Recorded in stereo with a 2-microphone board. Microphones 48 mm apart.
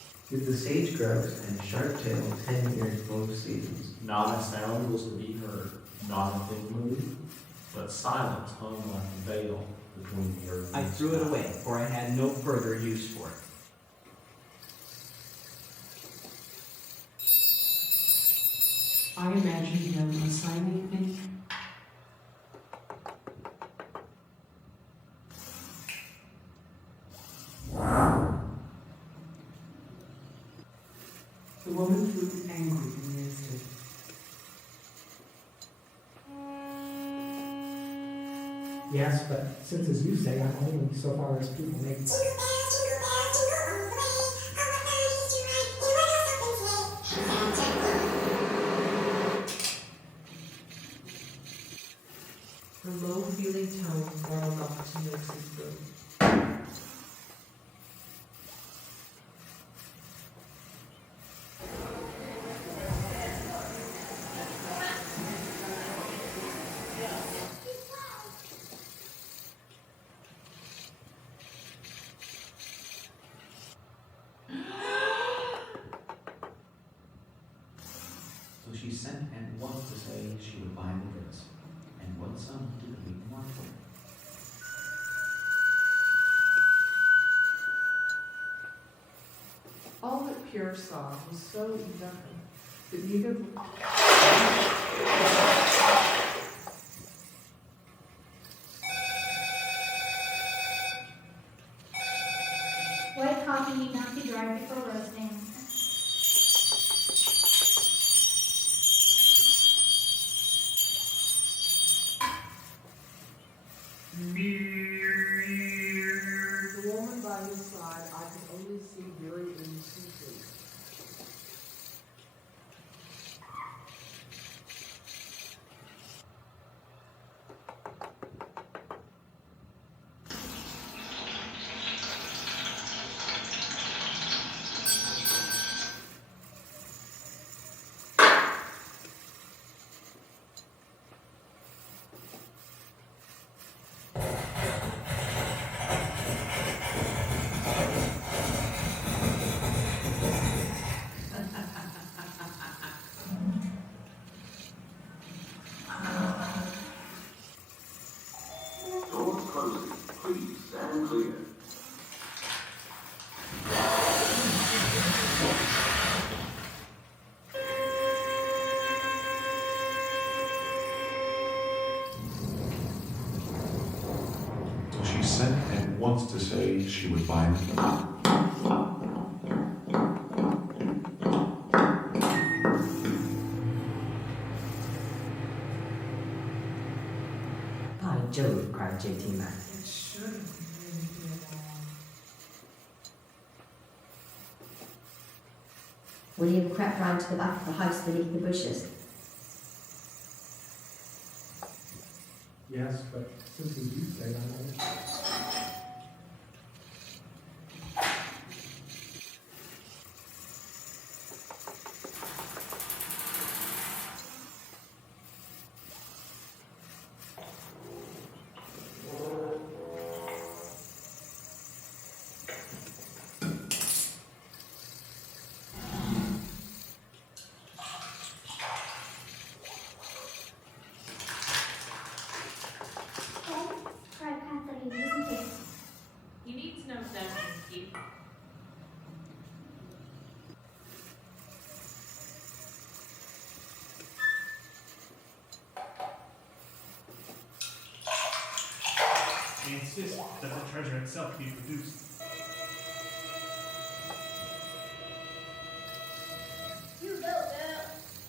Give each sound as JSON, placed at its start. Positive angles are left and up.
{"t": 0.3, "sound": "a man speaking", "side_deg": 10, "distance_m": 1.6}
{"t": 4.0, "sound": "a man speaking", "side_deg": 15, "distance_m": 1.4}
{"t": 10.7, "sound": "a man speaking", "side_deg": -30, "distance_m": 1.0}
{"t": 17.2, "sound": "a bell", "side_deg": 80, "distance_m": 1.1}
{"t": 19.2, "sound": "a woman speaking", "side_deg": 25, "distance_m": 0.9}
{"t": 21.2, "sound": "a dropped coin", "side_deg": -20, "distance_m": 1.1}
{"t": 25.9, "sound": "a finger snap", "side_deg": 40, "distance_m": 1.1}
{"t": 27.6, "sound": "a whoosh", "side_deg": 70, "distance_m": 1.1}
{"t": 31.6, "sound": "a woman speaking", "side_deg": -50, "distance_m": 1.9}
{"t": 36.2, "sound": "a violin", "side_deg": 5, "distance_m": 1.3}
{"t": 38.9, "sound": "a man speaking", "side_deg": -45, "distance_m": 1.1}
{"t": 42.0, "sound": "singing", "side_deg": -55, "distance_m": 1.2}
{"t": 47.1, "sound": "boiling", "side_deg": -5, "distance_m": 1.7}
{"t": 49.5, "sound": "a camera shutter", "side_deg": 5, "distance_m": 1.4}
{"t": 52.8, "sound": "a woman speaking", "side_deg": -65, "distance_m": 2.0}
{"t": 56.2, "sound": "a door slam", "side_deg": 25, "distance_m": 1.0}
{"t": 61.6, "sound": "frying", "side_deg": -70, "distance_m": 2.0}
{"t": 67.5, "sound": "a child speaking", "side_deg": -70, "distance_m": 1.7}
{"t": 74.5, "sound": "a gasp", "side_deg": 15, "distance_m": 0.7}
{"t": 78.6, "sound": "a man speaking", "side_deg": -25, "distance_m": 1.8}
{"t": 84.6, "sound": "a flute", "side_deg": -25, "distance_m": 1.1}
{"t": 90.0, "sound": "a woman speaking", "side_deg": -5, "distance_m": 0.7}
{"t": 93.6, "sound": "a splash", "side_deg": 30, "distance_m": 0.8}
{"t": 98.8, "sound": "a ringtone", "side_deg": -45, "distance_m": 1.0}
{"t": 103.2, "sound": "a woman speaking", "side_deg": -30, "distance_m": 1.3}
{"t": 105.7, "sound": "a bell", "side_deg": -65, "distance_m": 1.3}
{"t": 112.2, "sound": "dishes clattering", "side_deg": 30, "distance_m": 0.7}
{"t": 114.1, "sound": "singing", "side_deg": -40, "distance_m": 0.9}
{"t": 116.7, "sound": "a woman speaking", "side_deg": -25, "distance_m": 1.2}
{"t": 123.4, "sound": "a bird", "side_deg": 55, "distance_m": 0.9}
{"t": 130.3, "sound": "frying", "side_deg": -10, "distance_m": 1.4}
{"t": 134.8, "sound": "a doorbell", "side_deg": 25, "distance_m": 1.4}
{"t": 138.2, "sound": "a clap", "side_deg": -40, "distance_m": 1.5}
{"t": 144.2, "sound": "writing", "side_deg": -30, "distance_m": 1.4}
{"t": 151.1, "sound": "laughter", "side_deg": 30, "distance_m": 1.3}
{"t": 153.2, "sound": "a toilet flushing", "side_deg": -85, "distance_m": 1.1}
{"t": 158.3, "sound": "a sliding door", "side_deg": -40, "distance_m": 1.6}
{"t": 162.0, "sound": "crumpling", "side_deg": -45, "distance_m": 1.1}
{"t": 163.4, "sound": "tape being pulled", "side_deg": 30, "distance_m": 0.9}
{"t": 167.5, "sound": "a violin", "side_deg": -65, "distance_m": 1.1}
{"t": 172.1, "sound": "snoring", "side_deg": -30, "distance_m": 1.7}
{"t": 174.9, "sound": "a man speaking", "side_deg": 0, "distance_m": 0.9}
{"t": 177.7, "sound": "tapping", "side_deg": -10, "distance_m": 0.6}
{"t": 182.2, "sound": "a microwave", "side_deg": -30, "distance_m": 0.7}
{"t": 188.0, "sound": "a man speaking", "side_deg": 5, "distance_m": 0.7}
{"t": 189.7, "sound": "a woman speaking", "side_deg": -35, "distance_m": 1.3}
{"t": 196.4, "sound": "a woman speaking", "side_deg": 10, "distance_m": 1.4}
{"t": 202.7, "sound": "a man speaking", "side_deg": 5, "distance_m": 1.2}
{"t": 204.8, "sound": "a doorbell", "side_deg": -40, "distance_m": 1.5}
{"t": 207.8, "sound": "a crack", "side_deg": 25, "distance_m": 0.6}
{"t": 212.1, "sound": "keys jangling", "side_deg": 5, "distance_m": 0.5}
{"t": 217.4, "sound": "a squeak", "side_deg": 20, "distance_m": 0.6}
{"t": 223.4, "sound": "chewing", "side_deg": -10, "distance_m": 1.1}
{"t": 225.7, "sound": "a drawer", "side_deg": 30, "distance_m": 0.6}
{"t": 227.4, "sound": "a splash", "side_deg": -10, "distance_m": 1.0}
{"t": 231.1, "sound": "crumpling", "side_deg": 0, "distance_m": 1.5}
{"t": 233.5, "sound": "a woman speaking", "side_deg": 0, "distance_m": 1.6}
{"t": 234.9, "sound": "a cat meowing", "side_deg": -75, "distance_m": 1.4}
{"t": 236.4, "sound": "a woman speaking", "side_deg": -5, "distance_m": 1.5}
{"t": 237.9, "sound": "a clink", "side_deg": -10, "distance_m": 0.9}
{"t": 244.2, "sound": "a flute", "side_deg": -20, "distance_m": 0.6}
{"t": 245.8, "sound": "an alarm clock", "side_deg": 35, "distance_m": 1.0}
{"t": 247.6, "sound": "a splash", "side_deg": 30, "distance_m": 0.6}
{"t": 249.6, "sound": "a man speaking", "side_deg": -20, "distance_m": 0.8}
{"t": 252.2, "sound": "a violin", "side_deg": 50, "distance_m": 0.7}
{"t": 257.0, "sound": "a child speaking", "side_deg": -70, "distance_m": 1.7}